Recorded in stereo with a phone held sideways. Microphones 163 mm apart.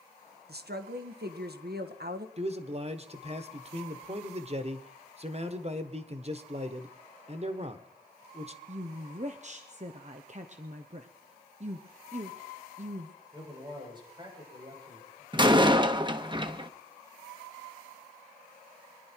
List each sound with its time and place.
0.5 s a woman speaking: 80° right, 1.4 m
2.4 s a man speaking: 40° right (ahead or behind), 1.2 m
8.7 s a woman speaking: 45° right (ahead or behind), 0.9 m
13.3 s a man speaking: 30° right (ahead or behind), 7.5 m
15.3 s a door slam: 30° right (ahead or behind), 0.9 m